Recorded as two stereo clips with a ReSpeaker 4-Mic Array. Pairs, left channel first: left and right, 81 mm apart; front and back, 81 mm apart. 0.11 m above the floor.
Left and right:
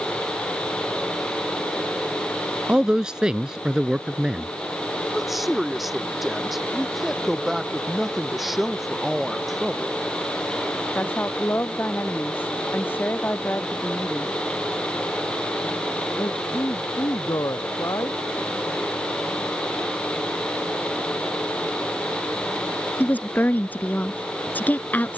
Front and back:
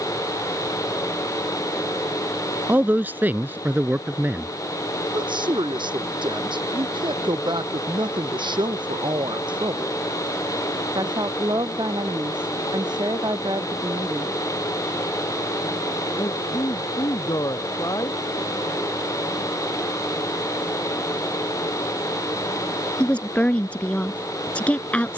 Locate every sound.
2.7 s a man speaking: 160° right
5.1 s a woman speaking: straight behind
10.9 s a woman speaking: 155° left
16.2 s a man speaking: 45° left
23.0 s a woman speaking: 55° left